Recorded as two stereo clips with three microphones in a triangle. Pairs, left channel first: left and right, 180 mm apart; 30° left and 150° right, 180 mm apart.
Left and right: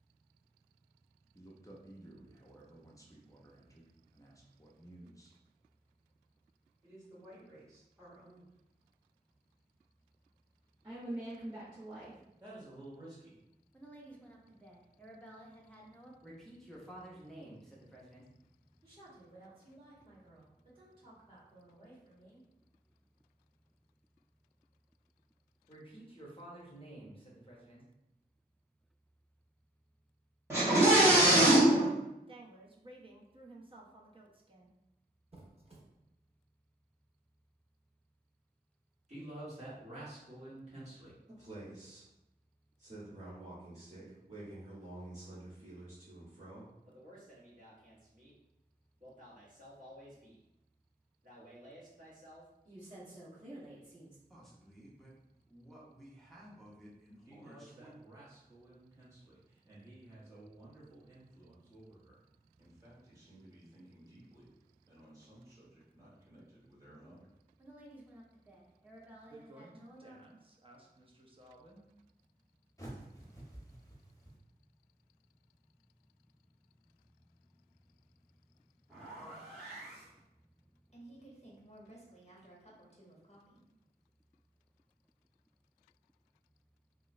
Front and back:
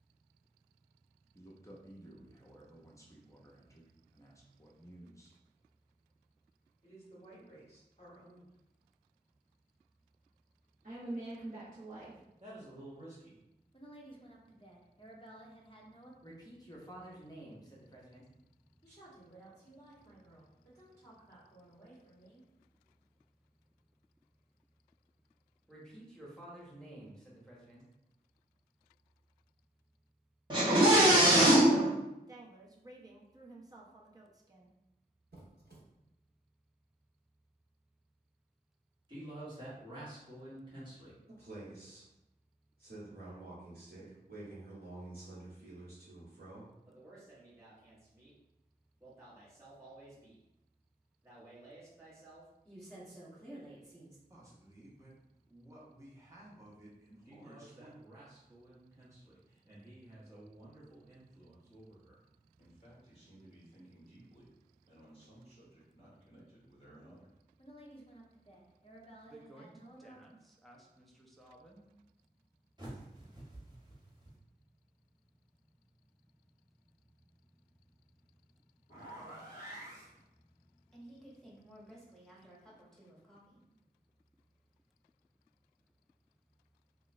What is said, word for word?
He looked up eagerly, however, when Sweetwater entered, and asked what news. It is the white race, our own. I am a man come back to life. That is a little risky. When the ladies went up to bed, Arabella had had no... Repeat your father's name, said the president. You shall do what else you like, my girl, but don't talk about going away from me. Repeat your father's name, said the president. Danglars, raving, threw himself on the goatskin. He loves that rascal intensely. A place, said the brown walking stick, waving her long and slender feelers to and fro. But the worst enemy thou canst meet, wilt thou thyself always be. Thou waylayest thyself. You said so clearly, it seems. Possibly, but what we have of it in He loves that rascal intensely, and he has a wonderful influence over her. In fact, he seemed to be thinking deeply, and on some subject not connected with their honor. When the ladies went up to bed, Arabella had going to dance, asked Mister Salvin. And he could think more briskly after a cup or two of coffee.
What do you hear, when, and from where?
1.4 s a man speaking: 65° left, 0.6 m
6.8 s a woman speaking: 20° right, 1.7 m
10.8 s a woman speaking: 145° right, 1.3 m
12.4 s a man speaking: 145° right, 1.0 m
13.7 s a woman speaking: 15° left, 0.6 m
16.2 s a man speaking: 5° left, 0.6 m
18.8 s a woman speaking: 40° right, 1.9 m
25.7 s a man speaking: 115° left, 0.8 m
30.5 s a scream: 150° right, 0.7 m
32.3 s a woman speaking: 105° right, 0.5 m
35.3 s a squeak: 145° right, 0.8 m
39.1 s a man speaking: 100° right, 1.5 m
41.3 s a man speaking: 145° right, 1.4 m
46.9 s a man speaking: 80° right, 1.3 m
52.6 s a woman speaking: 55° right, 1.6 m
54.3 s a man speaking: 175° left, 0.7 m
57.2 s a man speaking: 115° right, 0.8 m
62.6 s a man speaking: 20° right, 1.8 m
67.6 s a woman speaking: 15° right, 0.7 m
69.3 s a woman speaking: 60° right, 0.5 m
72.8 s a bird: 155° left, 0.8 m
78.9 s a zipper: straight ahead, 1.9 m
80.9 s a woman speaking: 115° left, 0.9 m